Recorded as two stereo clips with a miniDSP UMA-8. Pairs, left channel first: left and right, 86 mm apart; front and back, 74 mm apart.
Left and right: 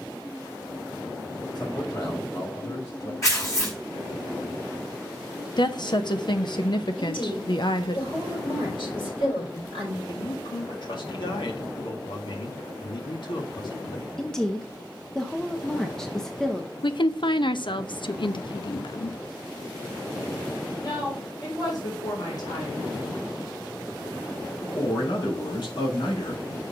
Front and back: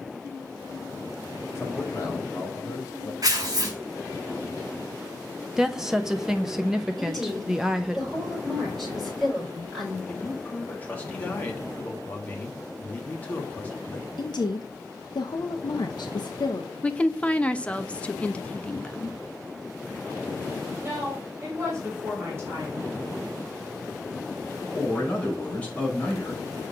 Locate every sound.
1.6 s a man speaking: 55° left, 4 m; by 3.1 s 45° left, 4 m
3.2 s tearing paper: 145° left, 3.5 m
5.6 s a woman speaking: 95° left, 0.9 m
7.0 s a woman speaking: 90° left, 6 m
10.1 s a man speaking: 65° left, 1.7 m
14.2 s a woman speaking: 5° left, 0.8 m
16.8 s a woman speaking: 70° left, 0.6 m
20.8 s a woman speaking: 125° left, 3.5 m
24.8 s a man speaking: 70° left, 4 m